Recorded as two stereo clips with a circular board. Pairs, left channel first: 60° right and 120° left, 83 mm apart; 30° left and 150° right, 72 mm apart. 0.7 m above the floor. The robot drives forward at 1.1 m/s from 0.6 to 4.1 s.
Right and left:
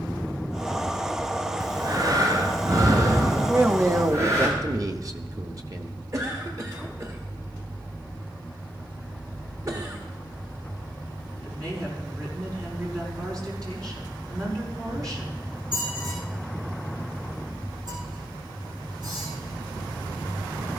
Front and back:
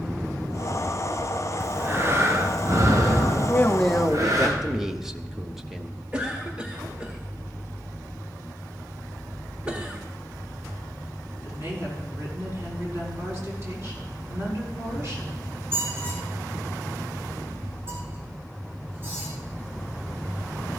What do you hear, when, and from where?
1.6 s breathing: 155° left, 1.3 m; by 4.5 s 170° left, 4 m
3.5 s a man speaking: 65° left, 1.0 m; by 6.0 s 125° left, 1.0 m
6.1 s a cough: 140° left, 1.4 m
11.4 s a woman speaking: 160° left, 6 m
15.7 s a squeak: 155° left, 5 m